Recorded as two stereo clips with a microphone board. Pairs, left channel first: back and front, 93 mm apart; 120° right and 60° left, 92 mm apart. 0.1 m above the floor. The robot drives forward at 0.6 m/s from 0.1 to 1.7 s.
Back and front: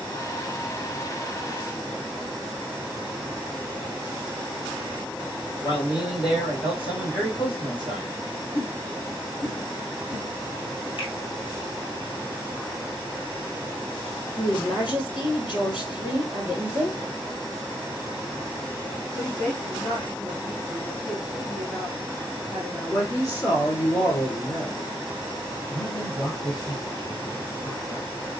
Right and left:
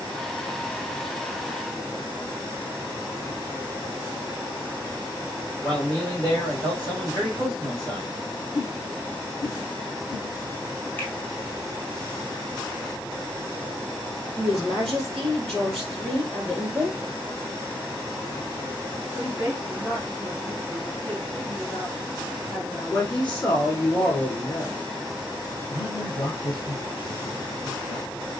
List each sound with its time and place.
5.6 s a man speaking: 165° left, 3 m
8.5 s a whoosh: 125° right, 1.7 m
11.0 s a finger snap: 175° left, 1.9 m
14.4 s a woman speaking: 155° left, 3 m
19.1 s a woman speaking: 130° left, 1.8 m
22.9 s a woman speaking: 170° left, 1.7 m
25.7 s a man speaking: 135° right, 2 m